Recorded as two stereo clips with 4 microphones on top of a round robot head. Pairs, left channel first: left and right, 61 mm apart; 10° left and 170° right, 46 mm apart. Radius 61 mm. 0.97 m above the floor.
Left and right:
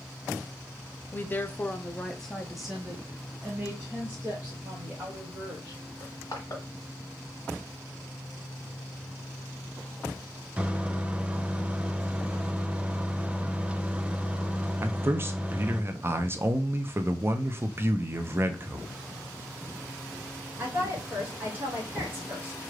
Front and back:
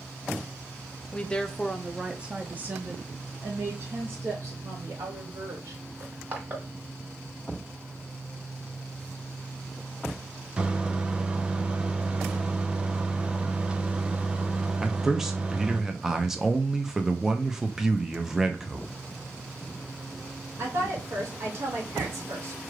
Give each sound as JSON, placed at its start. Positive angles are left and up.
{"t": 1.1, "sound": "a woman speaking", "azimuth_deg": 60, "distance_m": 0.8}
{"t": 6.0, "sound": "crushing", "azimuth_deg": 145, "distance_m": 1.3}
{"t": 10.6, "sound": "a microwave", "azimuth_deg": -130, "distance_m": 0.5}
{"t": 14.8, "sound": "a man speaking", "azimuth_deg": -90, "distance_m": 0.6}
{"t": 20.6, "sound": "a woman speaking", "azimuth_deg": -155, "distance_m": 2.0}